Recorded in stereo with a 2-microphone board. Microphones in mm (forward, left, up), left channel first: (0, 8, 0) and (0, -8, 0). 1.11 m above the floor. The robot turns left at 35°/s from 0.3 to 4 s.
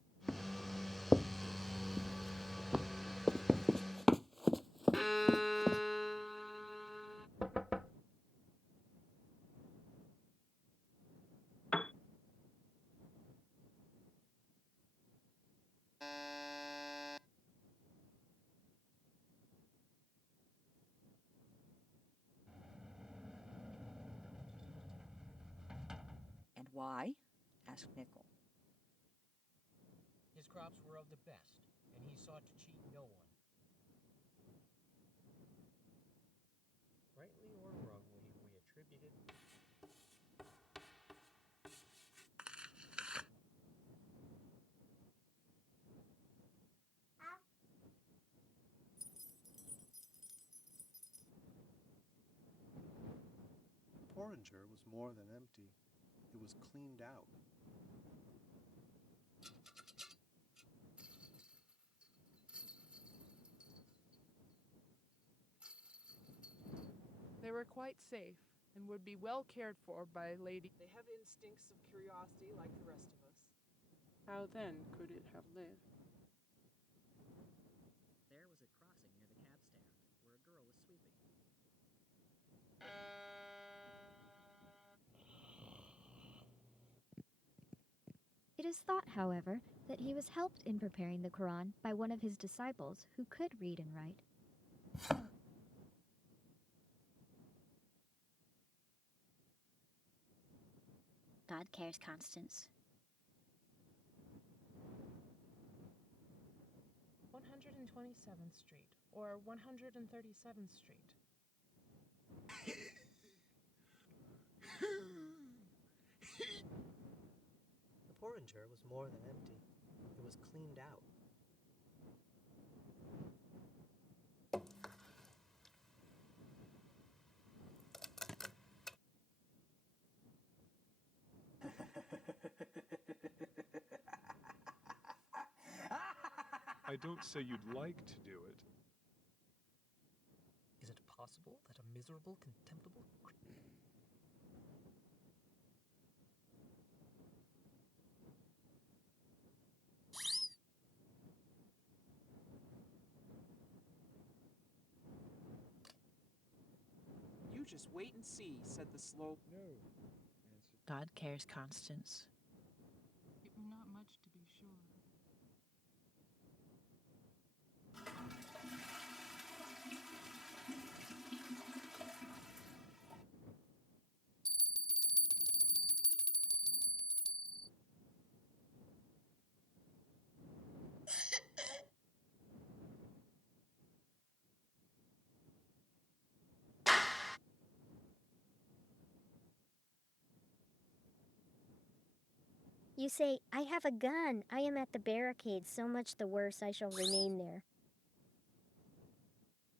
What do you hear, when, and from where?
0.3 s footsteps: 40° left (ahead or behind); by 3.6 s 55° right (ahead or behind)
3.3 s running footsteps: 50° left (ahead or behind); by 5.8 s 20° right (ahead or behind)
4.9 s a violin: 5° right (ahead or behind)
7.4 s knocking: 15° right (ahead or behind)
11.7 s a piano: 65° left (ahead or behind)
16.0 s a buzzer: 15° right (ahead or behind)
22.5 s a sliding door: 40° right (ahead or behind)
26.6 s a woman speaking: 55° right (ahead or behind)
30.4 s a man speaking: 75° right (ahead or behind)
37.1 s a man speaking: 30° right (ahead or behind)
39.3 s writing: 5° left (ahead or behind)
42.4 s tearing paper: 60° right (ahead or behind)
47.2 s a child speaking: 10° right (ahead or behind)
49.0 s keys jangling: 20° right (ahead or behind)
54.0 s a man speaking: 10° right (ahead or behind)
59.4 s a rattle: 30° right (ahead or behind)
61.0 s a rattle: 75° right (ahead or behind)
67.4 s a woman speaking: 20° right (ahead or behind)
70.8 s a woman speaking: 65° right (ahead or behind)
74.3 s a woman speaking: 25° left (ahead or behind)
78.3 s a man speaking: 40° right (ahead or behind)
82.8 s a violin: 20° right (ahead or behind)
85.1 s snoring: 85° right
87.1 s tapping: 70° right (ahead or behind)
88.6 s a woman speaking: 55° right (ahead or behind)
94.9 s a thud: 25° right (ahead or behind)
101.5 s a woman speaking: 50° right (ahead or behind)
107.3 s a woman speaking: 85° right
112.5 s a gasp: 30° right (ahead or behind)
118.1 s a man speaking: 30° right (ahead or behind)
124.5 s dripping: 25° left (ahead or behind)
128.3 s a thud: 20° left (ahead or behind)
131.6 s laughter: 45° right (ahead or behind)
136.9 s a man speaking: 45° right (ahead or behind)
140.8 s a man speaking: 15° right (ahead or behind)
143.4 s an explosion: 10° right (ahead or behind)
150.1 s a siren: centre (ahead or behind)
155.8 s a camera shutter: 10° right (ahead or behind)
157.5 s a woman speaking: 5° right (ahead or behind)
159.5 s a man speaking: 50° right (ahead or behind)
160.9 s a woman speaking: 35° right (ahead or behind)
163.4 s a woman speaking: 20° right (ahead or behind)
167.9 s a toilet flushing: 20° right (ahead or behind)
174.4 s a bell: 35° left (ahead or behind)
181.1 s a baby crying: 65° right (ahead or behind)
186.9 s a clap: 10° right (ahead or behind)
193.0 s a woman speaking: 5° left (ahead or behind)
196.9 s a siren: 5° left (ahead or behind)